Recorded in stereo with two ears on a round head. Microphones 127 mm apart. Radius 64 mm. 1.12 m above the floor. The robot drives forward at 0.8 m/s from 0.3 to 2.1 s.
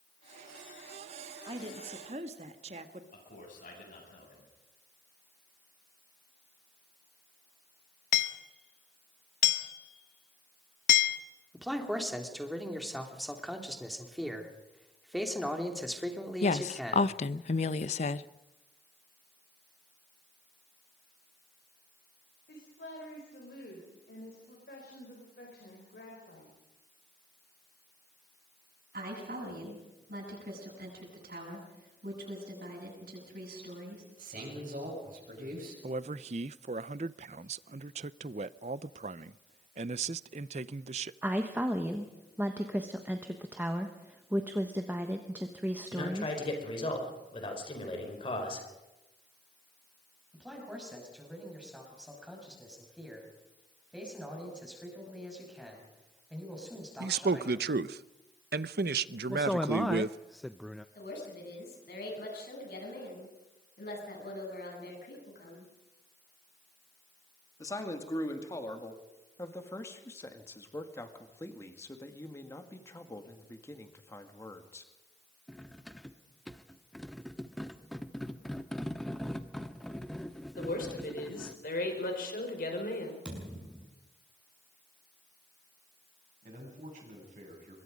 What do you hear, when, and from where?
1.5 s a woman speaking: 40° right (ahead or behind), 2.0 m; by 3.0 s 50° right (ahead or behind), 1.6 m
3.1 s a man speaking: 65° left (ahead or behind), 8 m
8.1 s hammering: 65° left (ahead or behind), 0.9 m
11.5 s a man speaking: 5° right (ahead or behind), 2.5 m
16.4 s a woman speaking: 55° left (ahead or behind), 0.7 m
22.5 s a woman speaking: 85° left, 5 m
28.9 s a woman speaking: 75° right (ahead or behind), 8 m
34.2 s a man speaking: 65° right (ahead or behind), 7 m
35.8 s a man speaking: 55° right (ahead or behind), 0.6 m
41.2 s a woman speaking: 15° right (ahead or behind), 1.3 m
45.9 s a man speaking: 40° left (ahead or behind), 5 m
50.3 s a man speaking: 5° right (ahead or behind), 6 m
57.0 s a man speaking: 85° right, 0.6 m
59.3 s a man speaking: centre (ahead or behind), 0.6 m
61.0 s a woman speaking: 85° left, 8.5 m
67.6 s a man speaking: 25° left (ahead or behind), 2.5 m
69.4 s a man speaking: 20° left (ahead or behind), 1.9 m
75.5 s cutlery clinking: 5° left (ahead or behind), 1.1 m
80.6 s a woman speaking: 70° left (ahead or behind), 5.5 m
83.2 s a thud: 10° right (ahead or behind), 6 m
86.4 s a man speaking: 60° right (ahead or behind), 8 m